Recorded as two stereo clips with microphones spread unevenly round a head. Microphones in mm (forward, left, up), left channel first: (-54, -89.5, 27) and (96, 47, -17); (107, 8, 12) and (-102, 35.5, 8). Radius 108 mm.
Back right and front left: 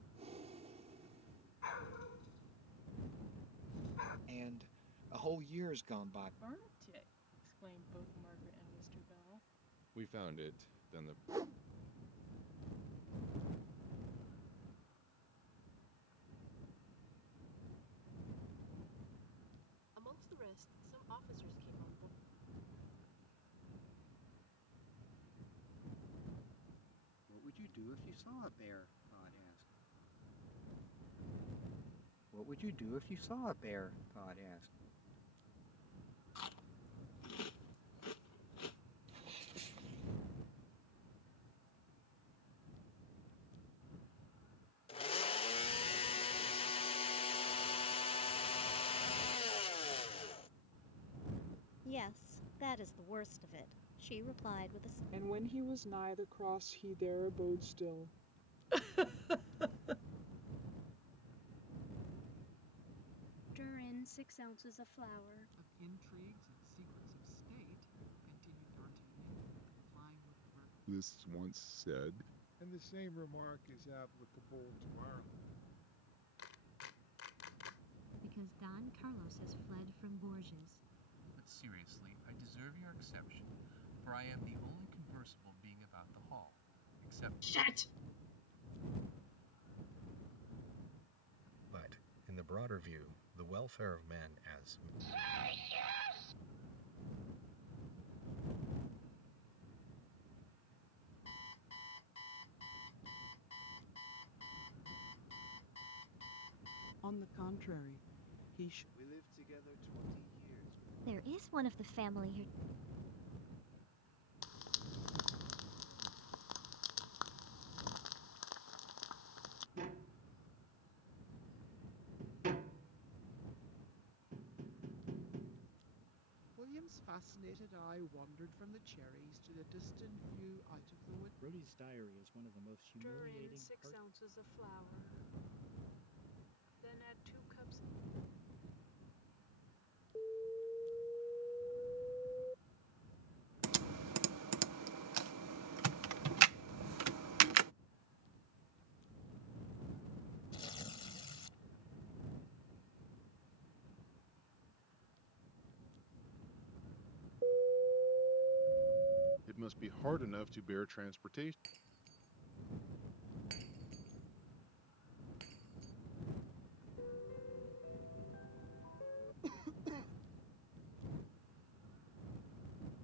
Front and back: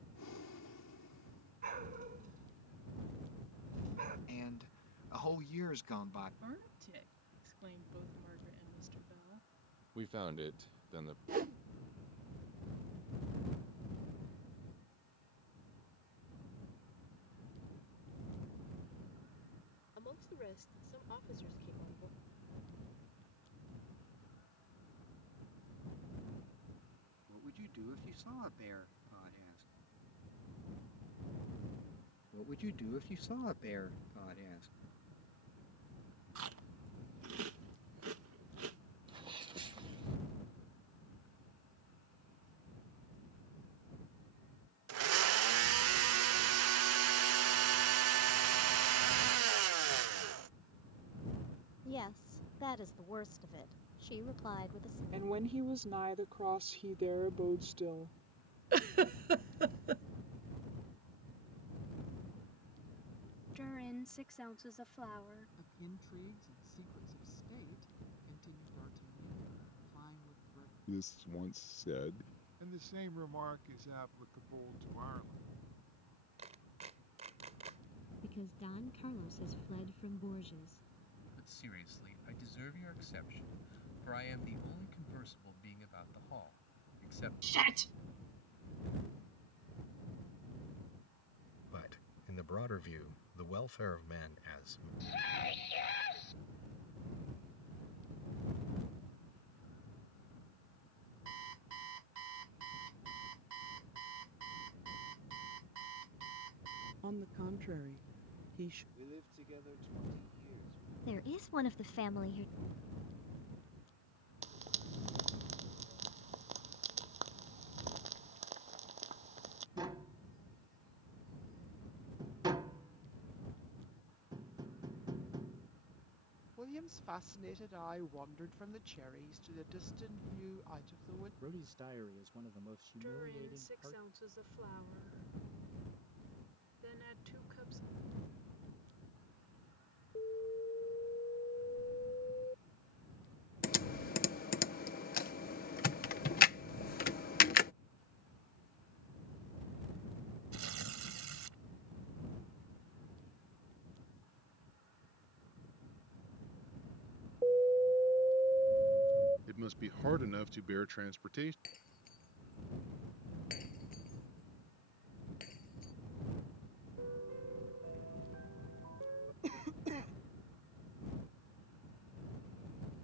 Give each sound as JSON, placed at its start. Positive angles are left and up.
{"t": 0.1, "sound": "breathing", "azimuth_deg": -20}
{"t": 1.6, "sound": "a dog barking", "azimuth_deg": -135}
{"t": 4.3, "sound": "a man speaking", "azimuth_deg": -15}
{"t": 6.4, "sound": "a woman speaking", "azimuth_deg": 135}
{"t": 9.9, "sound": "a man speaking", "azimuth_deg": 105}
{"t": 11.3, "sound": "a whoosh", "azimuth_deg": 120}
{"t": 20.0, "sound": "a woman speaking", "azimuth_deg": 35}
{"t": 27.3, "sound": "a man speaking", "azimuth_deg": -170}
{"t": 32.3, "sound": "a man speaking", "azimuth_deg": -60}
{"t": 36.4, "sound": "chewing", "azimuth_deg": -160}
{"t": 39.1, "sound": "a sneeze", "azimuth_deg": 110}
{"t": 44.9, "sound": "a blender", "azimuth_deg": 160}
{"t": 51.9, "sound": "a woman speaking", "azimuth_deg": -80}
{"t": 55.1, "sound": "a woman speaking", "azimuth_deg": 110}
{"t": 58.7, "sound": "a giggle", "azimuth_deg": 125}
{"t": 63.5, "sound": "a woman speaking", "azimuth_deg": -95}
{"t": 65.6, "sound": "a woman speaking", "azimuth_deg": 65}
{"t": 70.9, "sound": "a man speaking", "azimuth_deg": 30}
{"t": 72.6, "sound": "a man speaking", "azimuth_deg": 175}
{"t": 76.4, "sound": "a clap", "azimuth_deg": -125}
{"t": 78.2, "sound": "a woman speaking", "azimuth_deg": 55}
{"t": 81.4, "sound": "a man speaking", "azimuth_deg": 30}
{"t": 87.4, "sound": "a shout", "azimuth_deg": -170}
{"t": 91.7, "sound": "a man speaking", "azimuth_deg": 15}
{"t": 95.0, "sound": "a scream", "azimuth_deg": 35}
{"t": 101.2, "sound": "an alarm clock", "azimuth_deg": 170}
{"t": 107.0, "sound": "a woman speaking", "azimuth_deg": -135}
{"t": 109.0, "sound": "a man speaking", "azimuth_deg": -120}
{"t": 111.1, "sound": "a woman speaking", "azimuth_deg": 20}
{"t": 114.4, "sound": "frying", "azimuth_deg": -125}
{"t": 119.8, "sound": "tapping", "azimuth_deg": 105}
{"t": 126.6, "sound": "a woman speaking", "azimuth_deg": 85}
{"t": 131.4, "sound": "a man speaking", "azimuth_deg": 100}
{"t": 133.0, "sound": "a woman speaking", "azimuth_deg": -155}
{"t": 140.2, "sound": "an alarm", "azimuth_deg": -60}
{"t": 143.6, "sound": "typing on a keyboard", "azimuth_deg": 40}
{"t": 150.5, "sound": "tearing paper", "azimuth_deg": 155}
{"t": 157.4, "sound": "an alarm", "azimuth_deg": 95}
{"t": 159.5, "sound": "a man speaking", "azimuth_deg": 135}
{"t": 161.7, "sound": "breaking glass", "azimuth_deg": 45}
{"t": 167.0, "sound": "a piano", "azimuth_deg": -160}
{"t": 169.4, "sound": "a cough", "azimuth_deg": 110}